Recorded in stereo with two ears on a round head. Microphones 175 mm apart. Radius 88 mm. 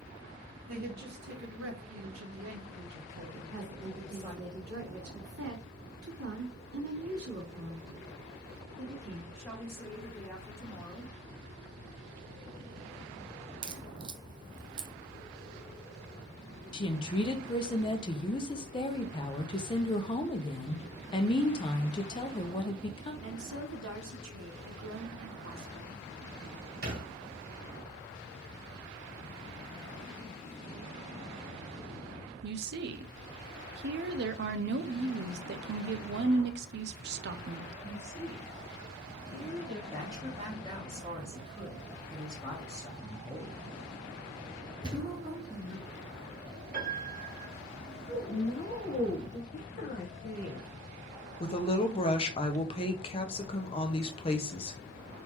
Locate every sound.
0.7 s a man speaking: 45° right (ahead or behind), 1.7 m; by 4.3 s 35° right (ahead or behind), 1.9 m
3.3 s a woman speaking: 80° right, 2.5 m
9.3 s a woman speaking: centre (ahead or behind), 2 m
13.6 s a crack: 25° right (ahead or behind), 0.5 m
16.7 s a woman speaking: 25° left (ahead or behind), 0.9 m
23.2 s a woman speaking: 75° right (ahead or behind), 0.8 m
26.8 s a thud: 50° right (ahead or behind), 2.5 m
32.4 s a woman speaking: 55° right (ahead or behind), 0.6 m
37.8 s a woman speaking: 35° right (ahead or behind), 1.1 m
39.9 s a woman speaking: 15° right (ahead or behind), 1.8 m
44.8 s a thud: 20° right (ahead or behind), 1.7 m
46.7 s a piano: 45° right (ahead or behind), 2.5 m
48.1 s a woman speaking: 40° left (ahead or behind), 1.3 m
51.4 s a woman speaking: 30° left (ahead or behind), 0.9 m